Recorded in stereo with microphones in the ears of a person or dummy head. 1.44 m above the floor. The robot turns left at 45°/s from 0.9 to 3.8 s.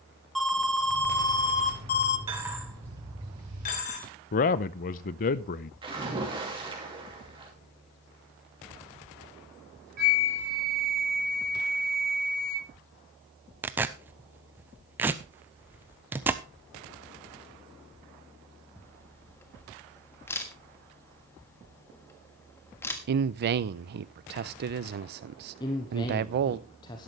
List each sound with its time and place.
0.3 s an alarm: straight behind, 1.1 m; by 2.2 s 125° left, 1.1 m
2.3 s a dropped coin: 15° right (ahead or behind), 2.5 m; by 4.1 s 50° left (ahead or behind), 2.5 m
4.3 s a man speaking: 45° left (ahead or behind), 0.6 m
5.8 s a splash: 25° right (ahead or behind), 2.5 m
10.0 s a flute: 50° right (ahead or behind), 6 m
13.6 s tearing paper: 10° right (ahead or behind), 0.6 m
18.8 s a camera shutter: 15° left (ahead or behind), 1.5 m
23.1 s a man speaking: 50° right (ahead or behind), 0.5 m
25.6 s a man speaking: 25° left (ahead or behind), 1.1 m